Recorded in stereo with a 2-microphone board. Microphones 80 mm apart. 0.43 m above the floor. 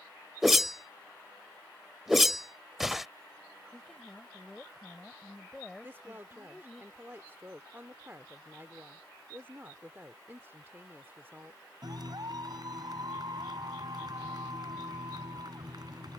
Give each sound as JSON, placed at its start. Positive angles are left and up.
{"t": 0.4, "sound": "a whoosh", "side_deg": -5}
{"t": 3.7, "sound": "a woman speaking", "side_deg": 5}
{"t": 5.8, "sound": "a woman speaking", "side_deg": -25}
{"t": 11.8, "sound": "a clap", "side_deg": -60}